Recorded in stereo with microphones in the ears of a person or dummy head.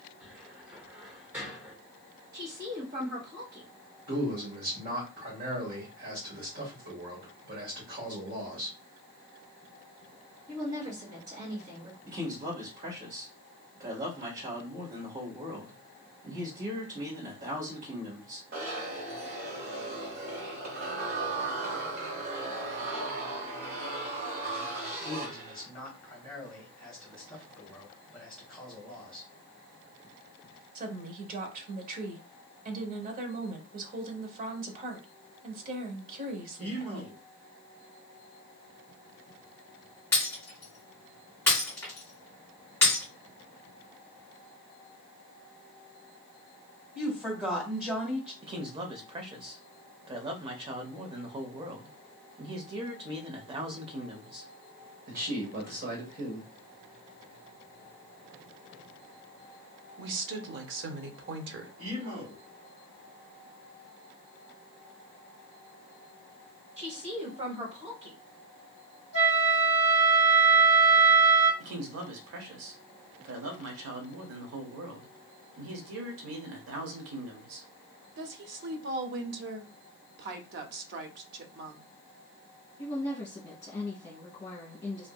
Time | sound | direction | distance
0.2 | a cupboard door | 15° right (ahead or behind) | 0.8 m
2.3 | a woman speaking | 60° right (ahead or behind) | 1.5 m
4.1 | a man speaking | 60° right (ahead or behind) | 1.4 m
10.5 | a woman speaking | 45° right (ahead or behind) | 1.8 m
12.1 | a man speaking | 50° right (ahead or behind) | 1.6 m
18.5 | a zipper | 60° right (ahead or behind) | 0.8 m
25.0 | a man speaking | 5° left (ahead or behind) | 1.5 m
30.8 | a woman speaking | 45° right (ahead or behind) | 0.9 m
36.6 | a man speaking | 40° right (ahead or behind) | 1.1 m
40.1 | breaking glass | 5° left (ahead or behind) | 1.6 m
47.0 | a woman speaking | 5° right (ahead or behind) | 1.2 m
48.4 | a man speaking | 30° right (ahead or behind) | 0.5 m
55.1 | a man speaking | 55° right (ahead or behind) | 1.2 m
60.0 | a woman speaking | 60° right (ahead or behind) | 0.7 m
61.8 | a man speaking | 50° right (ahead or behind) | 1.8 m
66.8 | a woman speaking | 35° right (ahead or behind) | 1.0 m
69.1 | a flute | 50° right (ahead or behind) | 1.1 m
71.6 | a man speaking | 80° right | 0.8 m
78.2 | a woman speaking | 60° right (ahead or behind) | 0.6 m
82.8 | a woman speaking | 25° left (ahead or behind) | 1.0 m